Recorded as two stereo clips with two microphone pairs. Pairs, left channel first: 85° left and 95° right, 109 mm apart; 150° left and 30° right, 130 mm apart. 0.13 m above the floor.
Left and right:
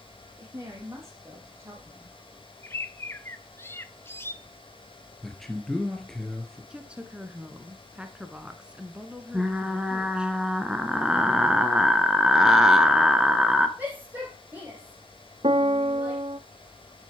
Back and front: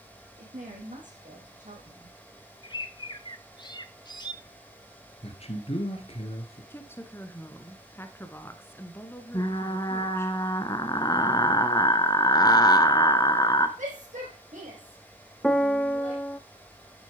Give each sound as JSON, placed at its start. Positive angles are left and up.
{"t": 0.4, "sound": "a woman speaking", "azimuth_deg": -35, "distance_m": 6.5}
{"t": 2.6, "sound": "a bird", "azimuth_deg": 125, "distance_m": 0.5}
{"t": 5.2, "sound": "a man speaking", "azimuth_deg": 170, "distance_m": 1.8}
{"t": 6.7, "sound": "a woman speaking", "azimuth_deg": -165, "distance_m": 1.2}
{"t": 9.3, "sound": "frying", "azimuth_deg": -175, "distance_m": 1.1}
{"t": 13.8, "sound": "a shout", "azimuth_deg": -25, "distance_m": 6.5}
{"t": 15.4, "sound": "a piano", "azimuth_deg": -125, "distance_m": 0.6}